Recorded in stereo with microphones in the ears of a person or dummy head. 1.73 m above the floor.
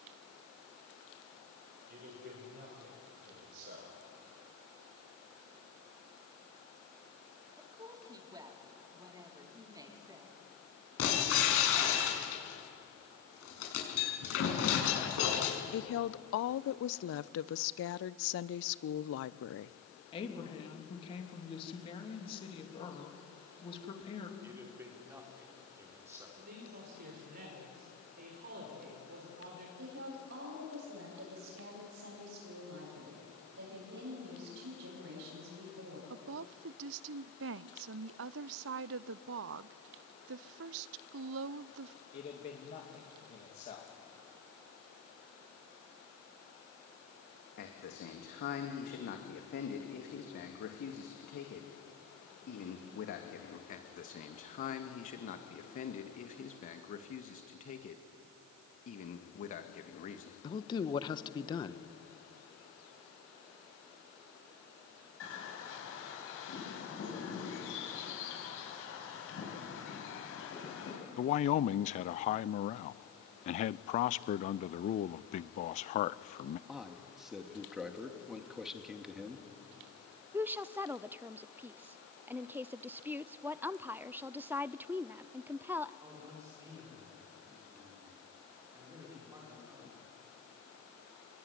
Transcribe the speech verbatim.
He would give nothing for himself. Of course he will, whatever he may say. He held all that was left of a scattered Sunday school library. Abraham, who came from the Sumerian city of Ur, was prepared. He would bring nothing for himself. Needless to your genetics, the apology was a project. He held all that was left of the scattered Sunday school library that had been in use two generations before. Above the distant banks on the other side of the bog, the first glow of the... It had been nothing in itself. At the same time, he should not be offended if his back refuses to take it. Even without giving at the same time, he should not be offended if his back refuses to take it. Even without giving reason. I'll do what has to be done. The Wyomings had a high morale and had prospered under the rule of Big Boss Hart for many. I, said Hoopdriver, when the question came to him. Who shall settle the terms of peace? And in case of disputes, what umpire shall decide between them and compel...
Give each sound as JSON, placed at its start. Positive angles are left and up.
{"t": 1.9, "sound": "a man speaking", "side_deg": -50, "distance_m": 5.5}
{"t": 7.6, "sound": "a woman speaking", "side_deg": -20, "distance_m": 4.0}
{"t": 11.0, "sound": "breaking glass", "side_deg": 80, "distance_m": 8.0}
{"t": 15.7, "sound": "a woman speaking", "side_deg": 65, "distance_m": 0.8}
{"t": 20.1, "sound": "a woman speaking", "side_deg": 35, "distance_m": 3.0}
{"t": 24.4, "sound": "a man speaking", "side_deg": -15, "distance_m": 4.0}
{"t": 26.4, "sound": "a man speaking", "side_deg": -50, "distance_m": 6.0}
{"t": 29.8, "sound": "a woman speaking", "side_deg": -75, "distance_m": 7.5}
{"t": 36.1, "sound": "a woman speaking", "side_deg": -70, "distance_m": 0.6}
{"t": 42.1, "sound": "a man speaking", "side_deg": 40, "distance_m": 2.5}
{"t": 47.6, "sound": "a man speaking", "side_deg": 55, "distance_m": 2.5}
{"t": 53.7, "sound": "a man speaking", "side_deg": 40, "distance_m": 1.9}
{"t": 60.4, "sound": "a man speaking", "side_deg": 25, "distance_m": 1.2}
{"t": 65.2, "sound": "a bird", "side_deg": 75, "distance_m": 9.0}
{"t": 71.2, "sound": "a man speaking", "side_deg": 35, "distance_m": 0.5}
{"t": 76.7, "sound": "a man speaking", "side_deg": 0, "distance_m": 2.5}
{"t": 80.3, "sound": "a woman speaking", "side_deg": -10, "distance_m": 0.5}
{"t": 86.0, "sound": "a man speaking", "side_deg": -15, "distance_m": 6.0}